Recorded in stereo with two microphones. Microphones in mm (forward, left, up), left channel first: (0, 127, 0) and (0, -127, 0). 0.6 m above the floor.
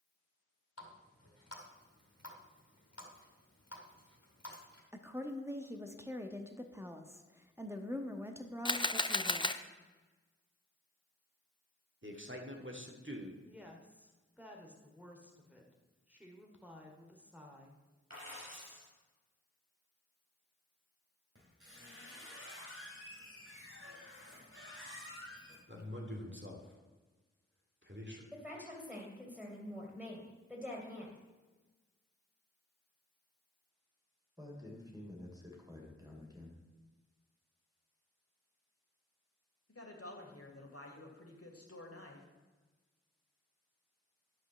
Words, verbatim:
Accordingly, he was carried into the palace, and the rumor went abroad that he was. The excitement was subdued. Yes, that is the worst of it, she replied with a sigh. Let him undo himself. Perish. The French instinct concerned Mortmain, the dead man. But in a few minutes it quieted down again. We got a dollar here that'll buy you a pretty good store knife.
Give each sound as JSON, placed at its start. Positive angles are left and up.
{"t": 0.8, "sound": "a running tap", "side_deg": 85, "distance_m": 2.0}
{"t": 4.9, "sound": "a woman speaking", "side_deg": -10, "distance_m": 0.9}
{"t": 8.7, "sound": "a camera shutter", "side_deg": 20, "distance_m": 0.5}
{"t": 12.0, "sound": "a man speaking", "side_deg": -50, "distance_m": 1.4}
{"t": 13.4, "sound": "a woman speaking", "side_deg": -5, "distance_m": 1.9}
{"t": 18.1, "sound": "a dropped coin", "side_deg": -85, "distance_m": 5.5}
{"t": 21.4, "sound": "a squeak", "side_deg": -55, "distance_m": 2.5}
{"t": 25.7, "sound": "a man speaking", "side_deg": -45, "distance_m": 2.0}
{"t": 28.3, "sound": "a woman speaking", "side_deg": 0, "distance_m": 2.0}
{"t": 34.4, "sound": "a man speaking", "side_deg": -15, "distance_m": 2.5}
{"t": 39.7, "sound": "a man speaking", "side_deg": 65, "distance_m": 2.0}